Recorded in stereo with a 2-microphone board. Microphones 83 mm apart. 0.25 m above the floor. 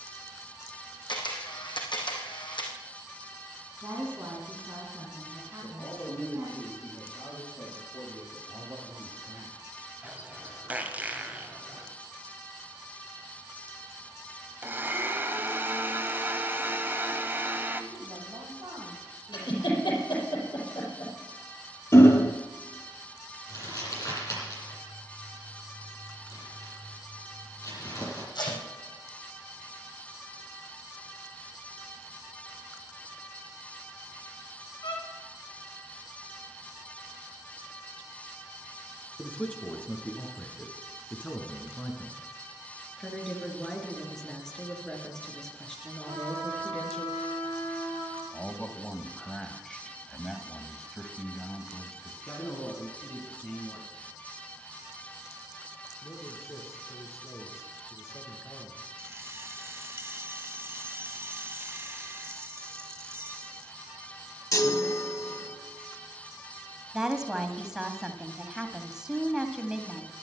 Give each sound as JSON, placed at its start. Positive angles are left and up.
{"t": 1.1, "sound": "a camera shutter", "side_deg": 80, "distance_m": 3.0}
{"t": 3.8, "sound": "a woman speaking", "side_deg": -35, "distance_m": 3.0}
{"t": 5.6, "sound": "a man speaking", "side_deg": 40, "distance_m": 6.5}
{"t": 8.5, "sound": "a man speaking", "side_deg": -35, "distance_m": 5.5}
{"t": 10.0, "sound": "a bird", "side_deg": -20, "distance_m": 1.8}
{"t": 14.6, "sound": "a blender", "side_deg": -30, "distance_m": 1.1}
{"t": 17.9, "sound": "a woman speaking", "side_deg": -55, "distance_m": 7.5}
{"t": 19.3, "sound": "a giggle", "side_deg": 65, "distance_m": 5.0}
{"t": 21.9, "sound": "hammering", "side_deg": 35, "distance_m": 1.4}
{"t": 23.5, "sound": "crumpling", "side_deg": 40, "distance_m": 8.0}
{"t": 28.4, "sound": "tape being pulled", "side_deg": 60, "distance_m": 5.0}
{"t": 34.8, "sound": "a violin", "side_deg": 65, "distance_m": 3.0}
{"t": 39.2, "sound": "a man speaking", "side_deg": 20, "distance_m": 2.5}
{"t": 43.0, "sound": "a woman speaking", "side_deg": 5, "distance_m": 3.5}
{"t": 46.1, "sound": "a trumpet", "side_deg": -55, "distance_m": 6.5}
{"t": 48.3, "sound": "a man speaking", "side_deg": 5, "distance_m": 1.3}
{"t": 52.2, "sound": "a man speaking", "side_deg": 20, "distance_m": 2.5}
{"t": 56.0, "sound": "a man speaking", "side_deg": 35, "distance_m": 3.0}
{"t": 59.0, "sound": "keys jangling", "side_deg": -35, "distance_m": 1.1}
{"t": 64.5, "sound": "a chime", "side_deg": 40, "distance_m": 1.2}
{"t": 66.9, "sound": "a woman speaking", "side_deg": -10, "distance_m": 1.4}